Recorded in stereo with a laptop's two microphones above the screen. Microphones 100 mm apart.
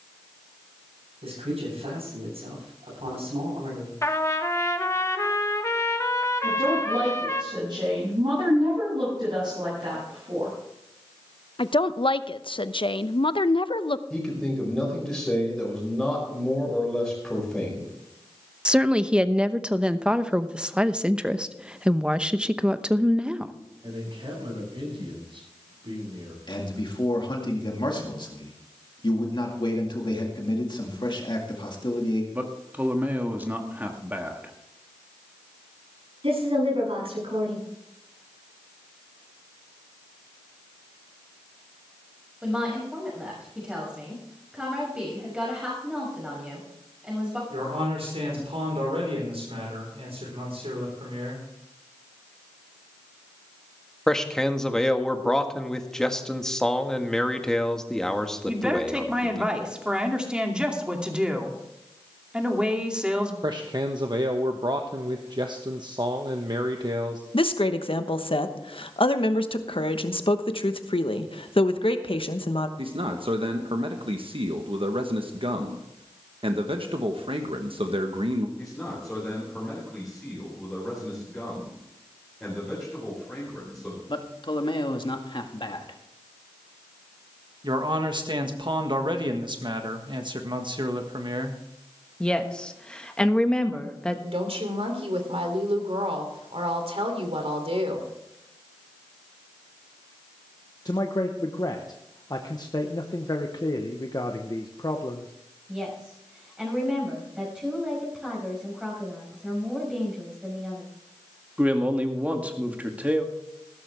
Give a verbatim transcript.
This creature fastened itself upon a small artery. I don't like it, said Jane. Mother never looked at us like that before. I don't like it, said Jane. Mother never looked... He could think of nothing to say that was not more or less profane. Certainly he had never till then thought of her with the slightest interest, and why should she come up to him now? An encampment of Indians being near. And before hunting them mercilessly, you would not wait until they had committed some fresh act of hostility. But Ptolomeo is not half bad. This is a LibriVox recording. When my informant left, he tells me, Comrade B had got a half Nelson on you, and was buck- Your honor stands pawned already in this matter, answered Monsieur le Premier. Fresh cans of ale were brought, and with jest and song and merry tales the hours slipped away. You'd better away take my advice, for I understand just what to do. And away sails... Fresh cans of ale were brought, and with jest and song and merry tales... This great example set, other members took courage and spoke the truth freely, though with great patience and mod... These nuts are then hermetically sealed with a resinous gum, and the vegetable fragrance of their green... These nuts are then hermetically sealed with a resinous gum, and the vegetable fragrance of... But Ptolomeo is not half bad. Your honor stands pawned already in this matter, answered Monsieur le Premier. Yes, and remember that... Don't you monkey with my Lulu girl, or I'll tell you what I'll do. To my great regret, I can state nothing very clearly regarding these problems. Yes, and remember that two-legged tigers and crocodiles are more dangerous than the others. Grim only once moved her tail.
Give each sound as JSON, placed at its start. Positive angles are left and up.
{"t": 1.2, "sound": "a man speaking", "side_deg": -80, "distance_m": 9.0}
{"t": 4.0, "sound": "a trumpet", "side_deg": 30, "distance_m": 1.3}
{"t": 6.4, "sound": "a woman speaking", "side_deg": -50, "distance_m": 7.0}
{"t": 11.6, "sound": "a woman speaking", "side_deg": 60, "distance_m": 0.5}
{"t": 14.1, "sound": "a man speaking", "side_deg": 10, "distance_m": 4.5}
{"t": 18.6, "sound": "a woman speaking", "side_deg": -10, "distance_m": 0.9}
{"t": 23.8, "sound": "a man speaking", "side_deg": -55, "distance_m": 8.0}
{"t": 26.5, "sound": "a man speaking", "side_deg": 50, "distance_m": 1.9}
{"t": 32.3, "sound": "a man speaking", "side_deg": -20, "distance_m": 1.5}
{"t": 36.2, "sound": "a woman speaking", "side_deg": -70, "distance_m": 7.5}
{"t": 42.4, "sound": "a woman speaking", "side_deg": -10, "distance_m": 6.0}
{"t": 47.5, "sound": "a man speaking", "side_deg": -80, "distance_m": 4.0}
{"t": 54.1, "sound": "a man speaking", "side_deg": 5, "distance_m": 1.6}
{"t": 58.5, "sound": "a woman speaking", "side_deg": -10, "distance_m": 2.5}
{"t": 63.4, "sound": "a man speaking", "side_deg": -50, "distance_m": 1.0}
{"t": 67.3, "sound": "a woman speaking", "side_deg": 65, "distance_m": 1.1}
{"t": 72.8, "sound": "a man speaking", "side_deg": -65, "distance_m": 1.1}
{"t": 78.6, "sound": "a man speaking", "side_deg": 5, "distance_m": 4.0}
{"t": 84.1, "sound": "a man speaking", "side_deg": 55, "distance_m": 1.8}
{"t": 87.6, "sound": "a man speaking", "side_deg": -50, "distance_m": 1.5}
{"t": 92.2, "sound": "a woman speaking", "side_deg": 10, "distance_m": 1.5}
{"t": 94.3, "sound": "a woman speaking", "side_deg": -75, "distance_m": 3.0}
{"t": 100.8, "sound": "a man speaking", "side_deg": 40, "distance_m": 1.0}
{"t": 105.7, "sound": "a woman speaking", "side_deg": -10, "distance_m": 5.0}
{"t": 111.6, "sound": "a man speaking", "side_deg": -15, "distance_m": 2.0}